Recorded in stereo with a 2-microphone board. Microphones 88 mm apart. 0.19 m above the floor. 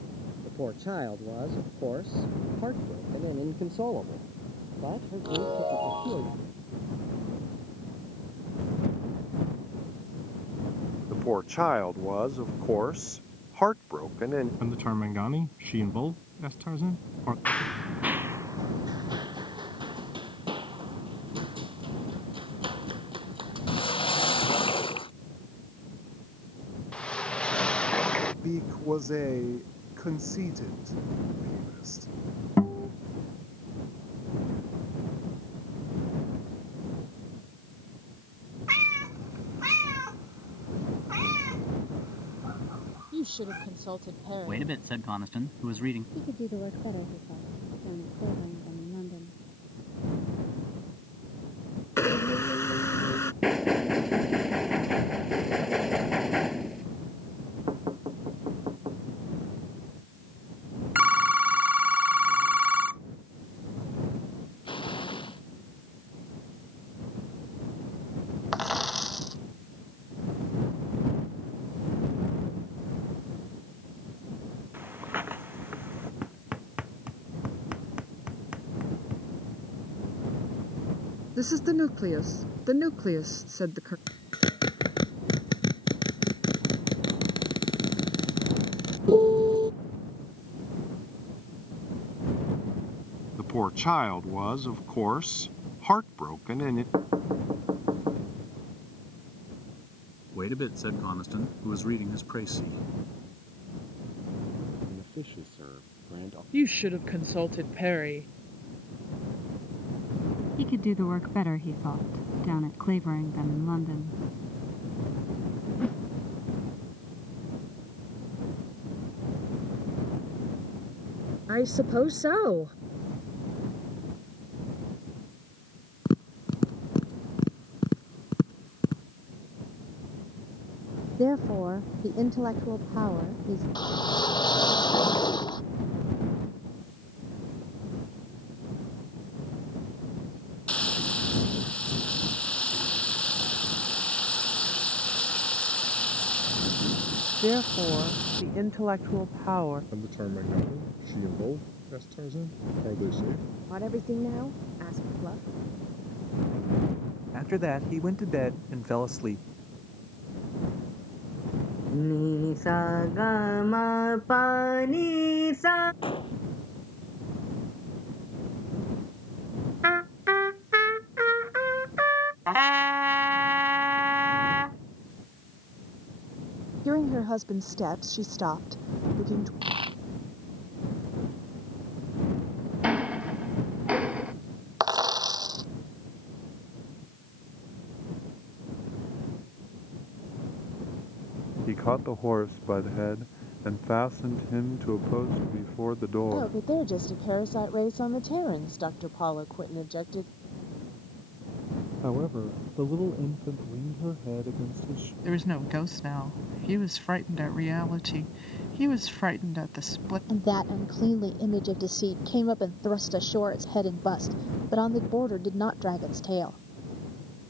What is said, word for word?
The poor child was, of course, heartbroken and inconsolable, but her grief took a peculiar... The poor child was, of course, heartbroken and... And the Tarmangani, she and Bull, asked Tarzan? Or... Beak was a conceited pianist. You should have consulted Perry. Wait a bit, said Coniston, who was reading. He could do the work better, he thought, down at Fairbank than in London. This is the nucleus. The nucleus, said the colonel. The poor child was, of course, heartbroken and it... Wait a bit, said Coniston, who was reading his précis. When the fish is served, Grant... You should have consulted Perry. He could do the work better, he thought, down at Clavering than in London. I suppose so. Therefore, the intellectual power is... Therefore, the intellectual power... And the Tarmangani, she and Bull, asked Tarzan. Are they safe? Got everything now? Asked Fluff. After that, he went to bed and fell asleep. Ni sa ga ma pa ni sa. Hearing her husband's steps, she stopped, looking to... He caught the horse by the head and fastened him to a post before the door. Oh, but they're just a parasite race on the Terrans, Doctor Paula Quinton objected. However, the little infant leaned her head against his shoulder. There was no ghost now. He was frightened at reality. He was frightened at the split. And that uncleanly image of deceit came up and thrust ashore its head and bust, but on the border did not drag its tail.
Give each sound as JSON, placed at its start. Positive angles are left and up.
{"t": 0.5, "sound": "a man speaking", "side_deg": -45}
{"t": 5.2, "sound": "a chime", "side_deg": -75}
{"t": 11.1, "sound": "a man speaking", "side_deg": -5}
{"t": 14.6, "sound": "a man speaking", "side_deg": -20}
{"t": 17.4, "sound": "running footsteps", "side_deg": 20}
{"t": 23.7, "sound": "a whoosh", "side_deg": 85}
{"t": 26.9, "sound": "a whoosh", "side_deg": 10}
{"t": 28.4, "sound": "a man speaking", "side_deg": -35}
{"t": 32.6, "sound": "a guitar", "side_deg": 30}
{"t": 38.7, "sound": "a cat meowing", "side_deg": -40}
{"t": 43.1, "sound": "a woman speaking", "side_deg": -80}
{"t": 44.5, "sound": "a man speaking", "side_deg": -20}
{"t": 46.1, "sound": "a woman speaking", "side_deg": 65}
{"t": 52.0, "sound": "a blender", "side_deg": 30}
{"t": 53.4, "sound": "knocking", "side_deg": -5}
{"t": 57.7, "sound": "knocking", "side_deg": -75}
{"t": 61.0, "sound": "a phone ringing", "side_deg": -20}
{"t": 64.7, "sound": "an explosion", "side_deg": 75}
{"t": 68.5, "sound": "a dropped coin", "side_deg": 0}
{"t": 74.7, "sound": "breathing", "side_deg": -25}
{"t": 76.2, "sound": "hammering", "side_deg": -15}
{"t": 81.4, "sound": "a woman speaking", "side_deg": -40}
{"t": 84.1, "sound": "a zipper", "side_deg": 65}
{"t": 89.1, "sound": "a piano", "side_deg": -55}
{"t": 93.4, "sound": "a man speaking", "side_deg": 10}
{"t": 96.9, "sound": "knocking", "side_deg": -70}
{"t": 100.3, "sound": "a man speaking", "side_deg": 45}
{"t": 104.9, "sound": "a man speaking", "side_deg": -80}
{"t": 106.5, "sound": "a woman speaking", "side_deg": -20}
{"t": 110.6, "sound": "a woman speaking", "side_deg": 25}
{"t": 115.8, "sound": "a whoosh", "side_deg": 15}
{"t": 121.5, "sound": "a woman speaking", "side_deg": -45}
{"t": 126.0, "sound": "tapping", "side_deg": 60}
{"t": 131.2, "sound": "a woman speaking", "side_deg": -40}
{"t": 133.8, "sound": "a whoosh", "side_deg": 55}
{"t": 140.7, "sound": "frying", "side_deg": 15}
{"t": 147.4, "sound": "a woman speaking", "side_deg": -35}
{"t": 149.9, "sound": "a man speaking", "side_deg": -55}
{"t": 153.7, "sound": "a woman speaking", "side_deg": -30}
{"t": 157.3, "sound": "a man speaking", "side_deg": -10}
{"t": 161.9, "sound": "singing", "side_deg": 30}
{"t": 166.0, "sound": "an explosion", "side_deg": 85}
{"t": 169.8, "sound": "a trumpet", "side_deg": -35}
{"t": 172.5, "sound": "a trumpet", "side_deg": -30}
{"t": 176.8, "sound": "a woman speaking", "side_deg": -40}
{"t": 179.6, "sound": "a dropped coin", "side_deg": -80}
{"t": 182.8, "sound": "ticking", "side_deg": -15}
{"t": 184.8, "sound": "a dropped coin", "side_deg": -50}
{"t": 191.7, "sound": "a man speaking", "side_deg": 30}
{"t": 196.3, "sound": "a woman speaking", "side_deg": 80}
{"t": 202.0, "sound": "a man speaking", "side_deg": -25}
{"t": 205.2, "sound": "a woman speaking", "side_deg": -5}
{"t": 210.3, "sound": "a woman speaking", "side_deg": 50}